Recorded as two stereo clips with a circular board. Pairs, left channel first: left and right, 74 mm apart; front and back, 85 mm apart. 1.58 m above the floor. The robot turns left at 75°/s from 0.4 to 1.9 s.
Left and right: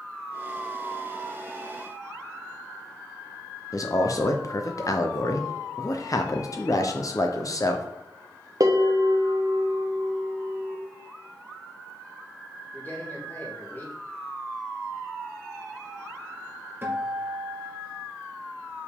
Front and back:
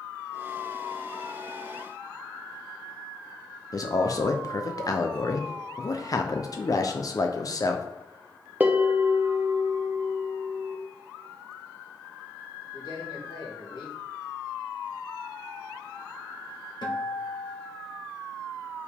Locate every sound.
3.7 s a man speaking: 45° left, 0.7 m
8.6 s a bell: 115° right, 0.8 m
12.7 s a man speaking: 25° left, 1.4 m
16.8 s a guitar: 30° right, 1.5 m